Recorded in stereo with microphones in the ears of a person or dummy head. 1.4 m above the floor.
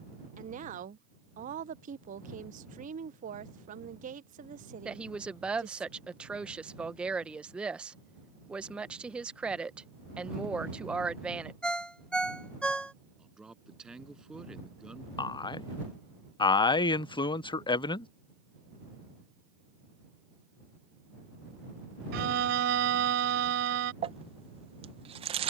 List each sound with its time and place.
0.4 s a woman speaking: 45° right (ahead or behind)
4.8 s a woman speaking: 5° right (ahead or behind)
11.6 s a ringtone: 5° left (ahead or behind)
13.2 s a man speaking: 5° right (ahead or behind)
15.2 s a man speaking: 25° left (ahead or behind)
22.1 s a violin: 70° right (ahead or behind)
24.0 s crumpling: 35° right (ahead or behind)